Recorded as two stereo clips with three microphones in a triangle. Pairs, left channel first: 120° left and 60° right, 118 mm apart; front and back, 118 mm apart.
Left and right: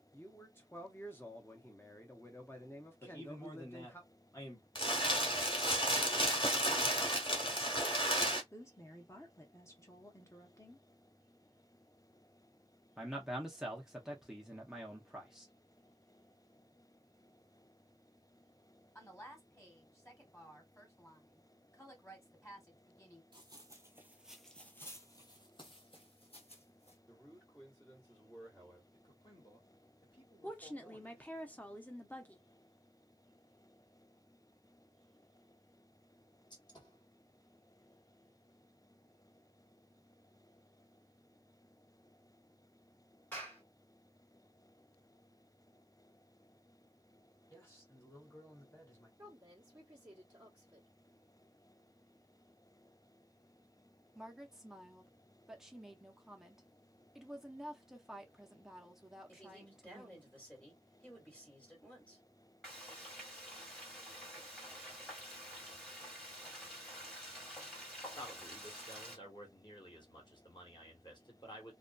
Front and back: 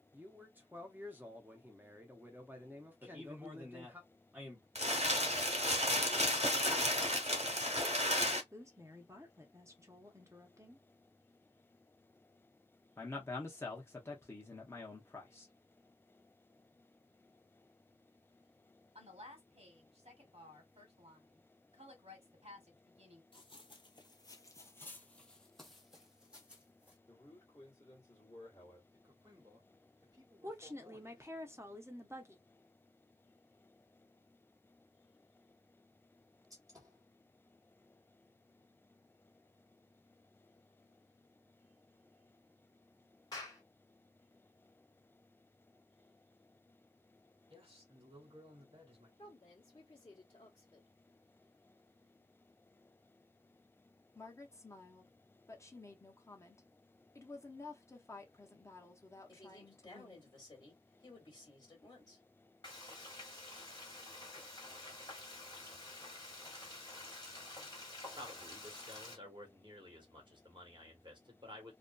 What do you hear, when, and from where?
0.1 s a man speaking: 140° left, 0.6 m
3.0 s a man speaking: 120° left, 1.0 m
4.8 s crumpling: 160° left, 1.0 m
8.5 s a woman speaking: 150° left, 0.7 m
13.0 s a man speaking: 20° left, 0.6 m
18.9 s a woman speaking: straight behind, 1.2 m
23.3 s running footsteps: 25° right, 0.8 m; by 27.0 s 105° left, 1.5 m
27.1 s a man speaking: 45° left, 1.4 m
28.9 s a man speaking: 135° left, 1.3 m
30.4 s a woman speaking: 170° left, 0.6 m
36.5 s a gunshot: 140° left, 1.1 m
43.3 s a clap: 45° left, 1.4 m
47.5 s a man speaking: 175° right, 1.2 m
49.2 s a woman speaking: 5° left, 0.9 m
54.1 s a woman speaking: 20° left, 0.6 m
59.3 s a woman speaking: 45° left, 1.6 m
62.6 s frying: 35° left, 1.7 m
68.2 s a man speaking: 150° left, 1.1 m